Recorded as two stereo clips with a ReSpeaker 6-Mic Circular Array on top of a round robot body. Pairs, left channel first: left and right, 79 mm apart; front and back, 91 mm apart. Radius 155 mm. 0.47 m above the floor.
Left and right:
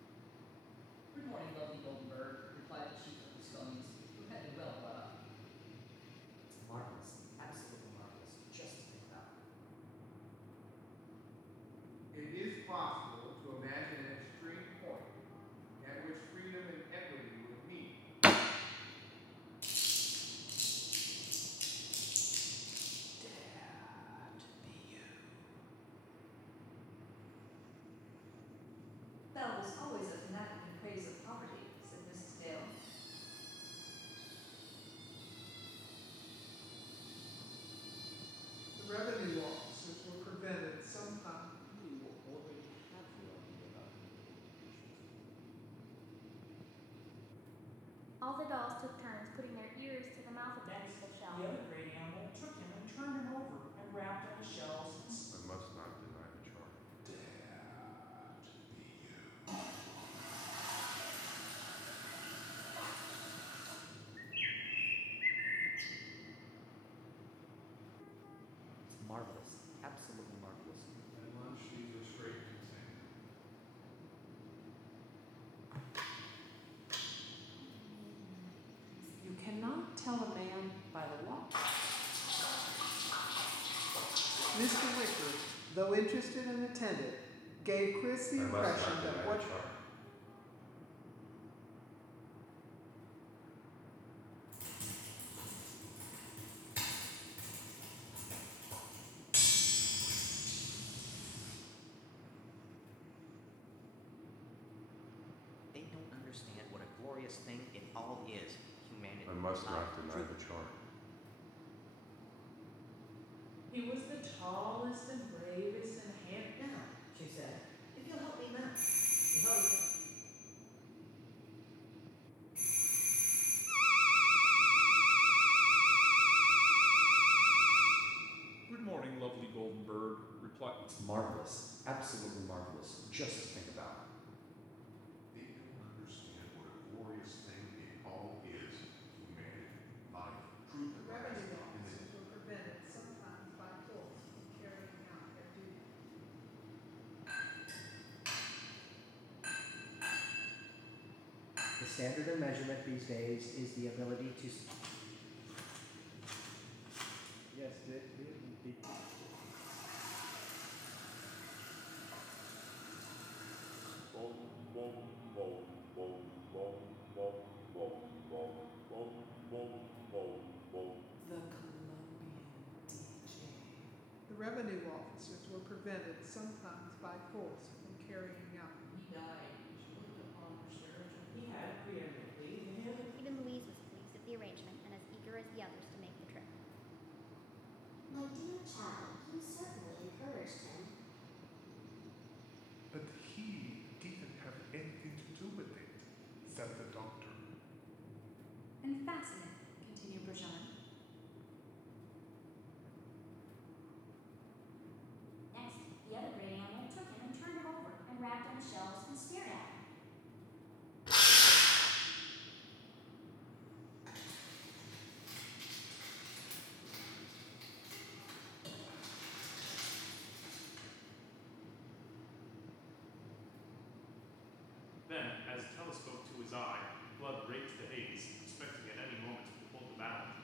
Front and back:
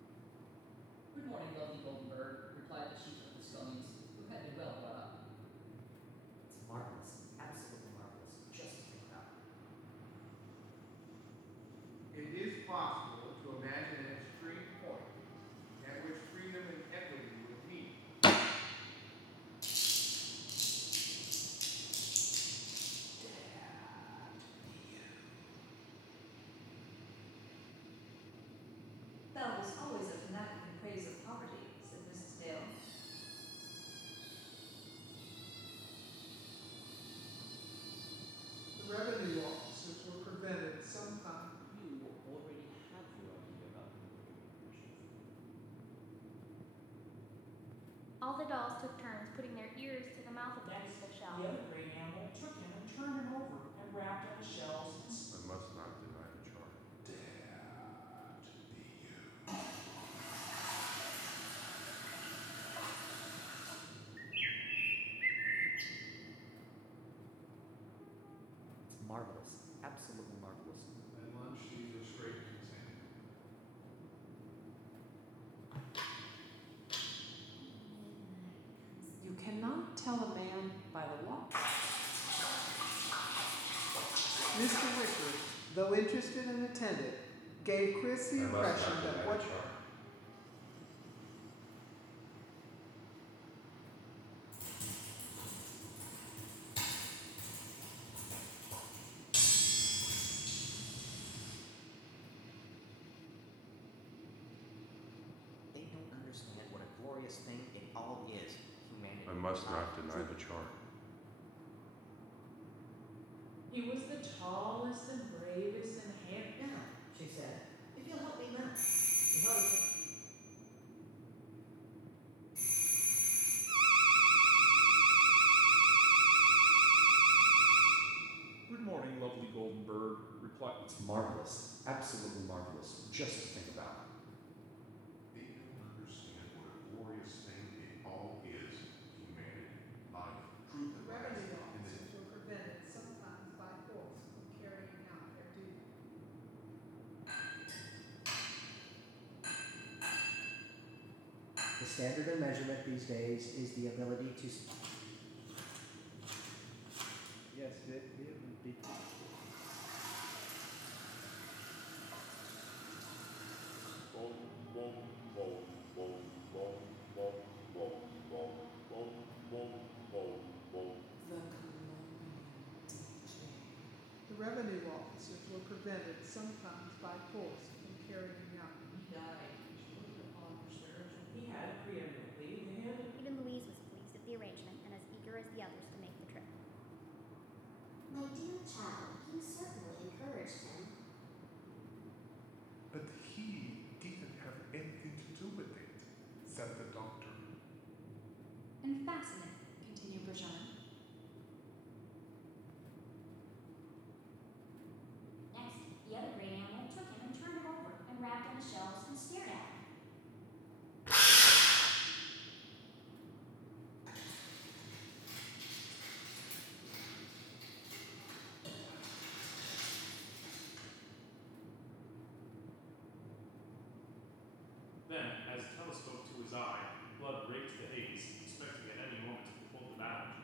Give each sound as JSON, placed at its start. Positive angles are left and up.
{"t": 1.1, "sound": "a man speaking", "azimuth_deg": 165, "distance_m": 2.0}
{"t": 6.4, "sound": "a man speaking", "azimuth_deg": 70, "distance_m": 1.7}
{"t": 12.1, "sound": "a man speaking", "azimuth_deg": -130, "distance_m": 2.5}
{"t": 18.2, "sound": "a door slam", "azimuth_deg": -15, "distance_m": 0.5}
{"t": 19.6, "sound": "chewing", "azimuth_deg": 35, "distance_m": 1.4}
{"t": 23.2, "sound": "whispering", "azimuth_deg": -165, "distance_m": 1.5}
{"t": 29.3, "sound": "a woman speaking", "azimuth_deg": 55, "distance_m": 3.0}
{"t": 32.7, "sound": "a squeak", "azimuth_deg": -70, "distance_m": 1.5}
{"t": 38.8, "sound": "a woman speaking", "azimuth_deg": 150, "distance_m": 2.0}
{"t": 41.6, "sound": "a woman speaking", "azimuth_deg": 115, "distance_m": 1.1}
{"t": 48.2, "sound": "a woman speaking", "azimuth_deg": -75, "distance_m": 1.1}
{"t": 50.6, "sound": "a woman speaking", "azimuth_deg": 25, "distance_m": 2.5}
{"t": 55.3, "sound": "a man speaking", "azimuth_deg": 145, "distance_m": 1.1}
{"t": 57.0, "sound": "whispering", "azimuth_deg": -55, "distance_m": 2.0}
{"t": 59.5, "sound": "a toilet flushing", "azimuth_deg": -70, "distance_m": 0.7}
{"t": 62.8, "sound": "a snare drum", "azimuth_deg": 40, "distance_m": 2.5}
{"t": 64.2, "sound": "a bird", "azimuth_deg": 120, "distance_m": 0.8}
{"t": 68.8, "sound": "a man speaking", "azimuth_deg": -135, "distance_m": 0.8}
{"t": 71.1, "sound": "a man speaking", "azimuth_deg": 70, "distance_m": 2.5}
{"t": 75.7, "sound": "ticking", "azimuth_deg": -30, "distance_m": 0.7}
{"t": 77.6, "sound": "whispering", "azimuth_deg": -120, "distance_m": 2.0}
{"t": 79.2, "sound": "a woman speaking", "azimuth_deg": -135, "distance_m": 1.0}
{"t": 81.5, "sound": "dripping", "azimuth_deg": 65, "distance_m": 0.6}
{"t": 84.5, "sound": "a woman speaking", "azimuth_deg": -50, "distance_m": 1.0}
{"t": 88.4, "sound": "a man speaking", "azimuth_deg": 20, "distance_m": 2.0}
{"t": 94.5, "sound": "typing on a keyboard", "azimuth_deg": -25, "distance_m": 3.0}
{"t": 99.3, "sound": "a chime", "azimuth_deg": 30, "distance_m": 1.3}
{"t": 105.7, "sound": "a man speaking", "azimuth_deg": 15, "distance_m": 1.0}
{"t": 109.3, "sound": "a man speaking", "azimuth_deg": -100, "distance_m": 1.0}
{"t": 113.7, "sound": "a woman speaking", "azimuth_deg": -145, "distance_m": 1.7}
{"t": 116.6, "sound": "a man speaking", "azimuth_deg": 155, "distance_m": 2.0}
{"t": 118.8, "sound": "a doorbell", "azimuth_deg": -20, "distance_m": 2.0}
{"t": 123.7, "sound": "an alarm", "azimuth_deg": 165, "distance_m": 0.5}
{"t": 128.7, "sound": "a man speaking", "azimuth_deg": 175, "distance_m": 0.8}
{"t": 130.8, "sound": "a man speaking", "azimuth_deg": -160, "distance_m": 1.1}
{"t": 135.3, "sound": "a man speaking", "azimuth_deg": -55, "distance_m": 1.8}
{"t": 141.0, "sound": "a woman speaking", "azimuth_deg": 150, "distance_m": 2.0}
{"t": 147.3, "sound": "a clink", "azimuth_deg": -20, "distance_m": 3.0}
{"t": 151.8, "sound": "a man speaking", "azimuth_deg": 155, "distance_m": 0.9}
{"t": 154.7, "sound": "scissors", "azimuth_deg": 170, "distance_m": 0.9}
{"t": 157.5, "sound": "a man speaking", "azimuth_deg": -50, "distance_m": 0.8}
{"t": 158.8, "sound": "a toilet flushing", "azimuth_deg": 135, "distance_m": 1.1}
{"t": 164.1, "sound": "singing", "azimuth_deg": -40, "distance_m": 0.7}
{"t": 171.1, "sound": "a woman speaking", "azimuth_deg": 20, "distance_m": 1.5}
{"t": 174.3, "sound": "a woman speaking", "azimuth_deg": 170, "distance_m": 0.8}
{"t": 178.8, "sound": "a woman speaking", "azimuth_deg": 50, "distance_m": 2.5}
{"t": 181.3, "sound": "a woman speaking", "azimuth_deg": 120, "distance_m": 2.5}
{"t": 183.2, "sound": "a woman speaking", "azimuth_deg": -40, "distance_m": 0.7}
{"t": 188.1, "sound": "a woman speaking", "azimuth_deg": 60, "distance_m": 1.8}
{"t": 192.9, "sound": "a man speaking", "azimuth_deg": -40, "distance_m": 1.3}
{"t": 198.8, "sound": "a woman speaking", "azimuth_deg": 145, "distance_m": 1.2}
{"t": 205.5, "sound": "a woman speaking", "azimuth_deg": 40, "distance_m": 1.9}
{"t": 211.1, "sound": "a drill", "azimuth_deg": 70, "distance_m": 0.7}
{"t": 214.1, "sound": "crumpling", "azimuth_deg": -10, "distance_m": 3.5}
{"t": 220.8, "sound": "snoring", "azimuth_deg": 40, "distance_m": 1.5}
{"t": 225.1, "sound": "a man speaking", "azimuth_deg": 10, "distance_m": 1.8}